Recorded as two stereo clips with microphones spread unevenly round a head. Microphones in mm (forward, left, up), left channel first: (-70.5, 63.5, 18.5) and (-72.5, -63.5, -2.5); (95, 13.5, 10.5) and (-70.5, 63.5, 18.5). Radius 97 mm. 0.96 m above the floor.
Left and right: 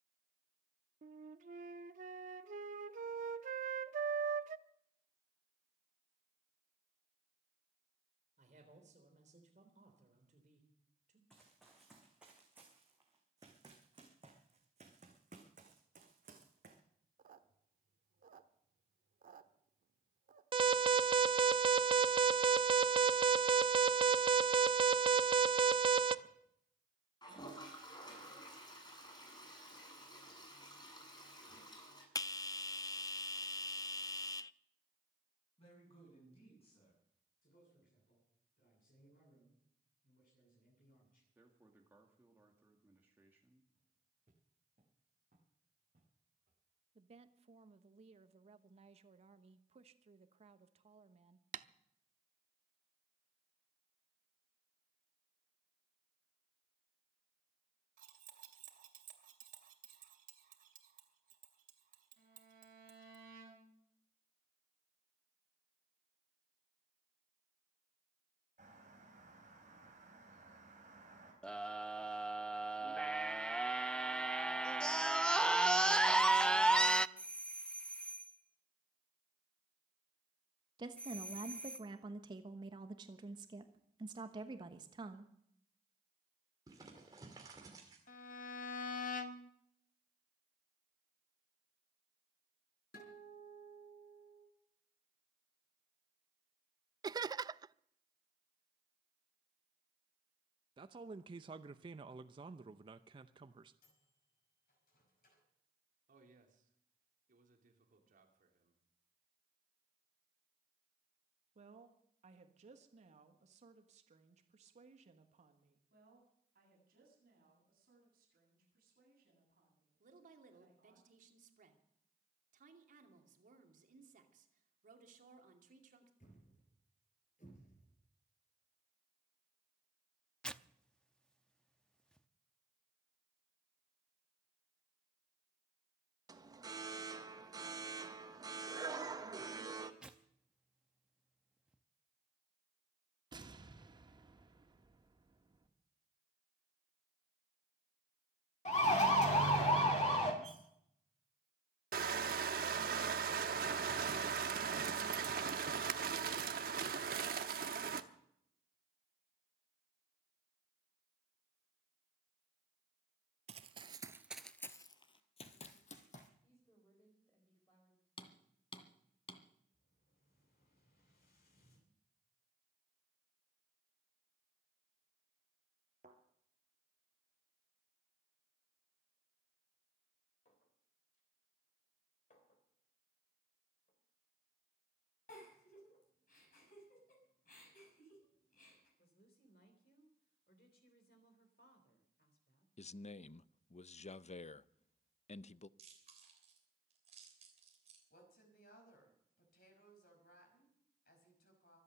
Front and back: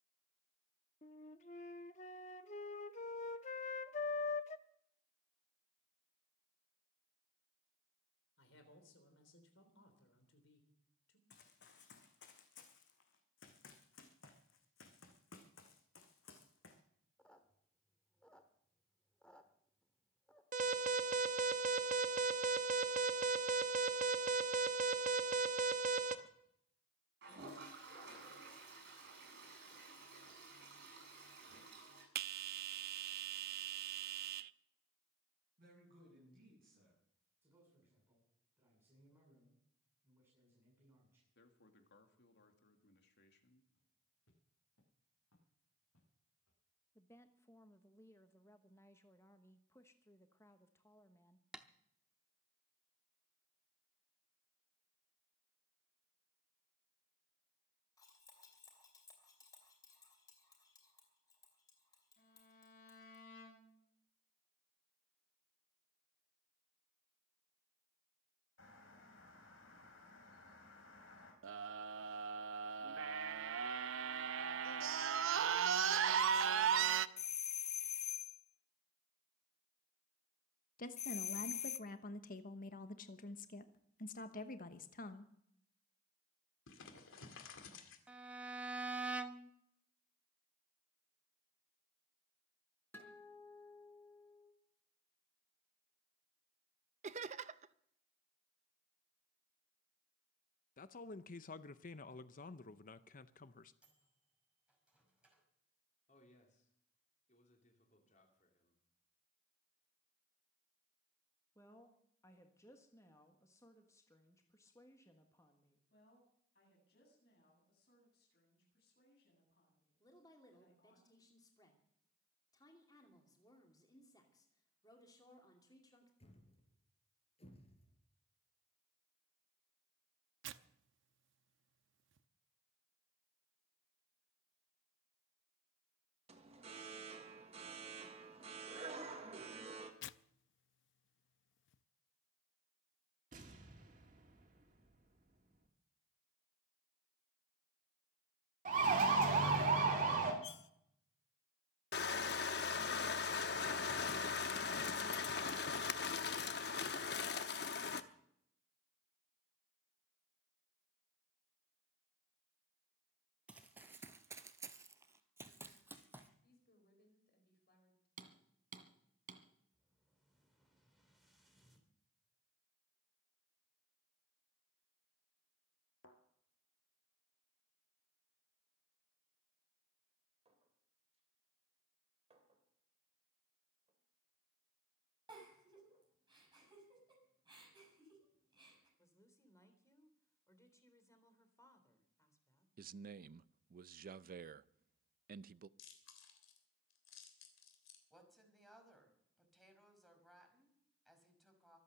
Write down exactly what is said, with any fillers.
I have also a message from Arthur unto thee. To Very good indeed, sir. Suppose, for example, that I'm sitting in my room in which there is an empty armchair. Therefore, the Garfield Arthur administration. The bent form of the leader of the rebel Nyjord army pushed through the crowd of taller men. Uh, Just then a loud thick rap on the table made all the children skip and stopped everybody's tongue. That's all in case Agrafena Alexandrovna can't come herself. Oh yes, it was a difficult job for him. Well, I had just now a sort of strange persuasion upon me. Well, I had just now a sort of strange persuasion upon me. Little by little, vegetation spread. Tiny animals, worms, insects rode ashore on tree trunks. Like you, or did she resemble her father? Asked Beth. His name was Javert, and he... Be- What's in the other? Potatoes or gratin? As he took off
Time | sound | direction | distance
1.0 | a flute | 65° right | 0.5 m
8.4 | a man speaking | 40° right | 3.5 m
11.3 | running footsteps | 5° left | 3.5 m
17.2 | a squeak | 105° right | 1.1 m
20.5 | an alarm | 140° right | 0.8 m
27.2 | a toilet flushing | 145° left | 8 m
32.1 | a bell | 145° left | 0.5 m
35.6 | a man speaking | 125° left | 8.5 m
37.4 | a man speaking | 90° left | 9 m
41.4 | a man speaking | 15° right | 2 m
43.8 | footsteps | 30° right | 8.5 m
47.0 | a woman speaking | 90° right | 1.1 m
51.5 | tapping | 110° right | 0.7 m
58.0 | cutlery clinking | 90° right | 2.5 m
62.2 | a violin | 70° right | 9.5 m
68.6 | a bird | 40° right | 4 m
71.4 | a scream | 175° left | 0.7 m
77.2 | a doorbell | straight ahead | 0.8 m
80.8 | a woman speaking | 45° right | 1.0 m
86.7 | crumpling | 20° right | 2 m
88.1 | a violin | 80° left | 1.2 m
92.9 | a guitar | 65° left | 5 m
97.0 | laughter | 145° right | 0.5 m
100.8 | a man speaking | 50° right | 0.6 m
103.8 | a microwave | 80° left | 5.5 m
106.1 | a man speaking | 70° right | 3 m
111.5 | a woman speaking | 90° right | 1.5 m
115.9 | a woman speaking | 60° right | 8.5 m
120.0 | a woman speaking | 90° right | 2.5 m
126.2 | a thud | 40° left | 3.5 m
130.4 | tearing paper | 170° left | 0.7 m
136.3 | an alarm | 140° right | 1.5 m
140.0 | tearing paper | 5° right | 0.5 m
143.3 | an explosion | 145° right | 2 m
148.7 | a siren | 120° left | 2.5 m
150.4 | cutlery clinking | straight ahead | 1.0 m
151.9 | crushing | 55° right | 0.7 m
163.5 | running footsteps | 115° right | 1.3 m
166.4 | a woman speaking | 10° left | 5.5 m
168.2 | hammering | 125° left | 2 m
169.7 | an explosion | 75° left | 3.5 m
176.0 | a thud | 40° right | 2.5 m
180.4 | a clink | 110° left | 3.5 m
185.3 | a giggle | 100° left | 6.5 m
189.0 | a woman speaking | 55° left | 3 m
192.8 | a man speaking | 125° left | 0.5 m
195.8 | chewing | 30° right | 3 m
198.1 | a woman speaking | 75° left | 5 m